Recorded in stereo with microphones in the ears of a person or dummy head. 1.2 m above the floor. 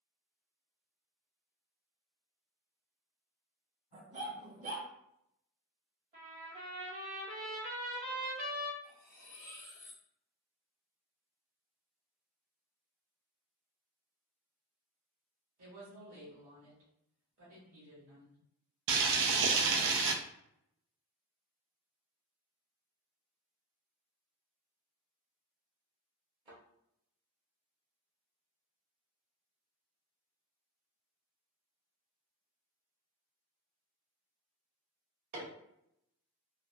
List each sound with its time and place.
3.9 s a dog barking: 50° right (ahead or behind), 1.8 m
6.1 s a trumpet: 45° right (ahead or behind), 1.2 m
8.8 s cutlery clinking: 50° left (ahead or behind), 1.0 m
15.6 s a woman speaking: 65° right (ahead or behind), 1.2 m
18.9 s boiling: 65° right (ahead or behind), 0.5 m
26.5 s a thud: 40° right (ahead or behind), 1.6 m
35.3 s hammering: 60° right (ahead or behind), 1.2 m